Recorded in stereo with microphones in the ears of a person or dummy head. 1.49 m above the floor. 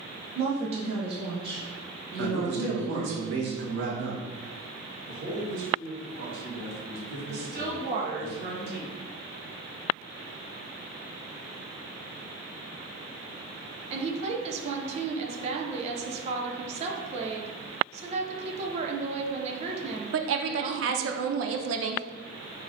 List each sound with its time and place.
0.3 s a woman speaking: 35° right (ahead or behind), 0.9 m; by 3.2 s 30° right (ahead or behind), 3.5 m
2.2 s a man speaking: 65° right (ahead or behind), 1.4 m
5.1 s a man speaking: 70° right (ahead or behind), 1.8 m
7.3 s a woman speaking: 50° right (ahead or behind), 1.5 m
13.9 s a woman speaking: 40° right (ahead or behind), 0.9 m
20.1 s a woman speaking: 75° right (ahead or behind), 0.6 m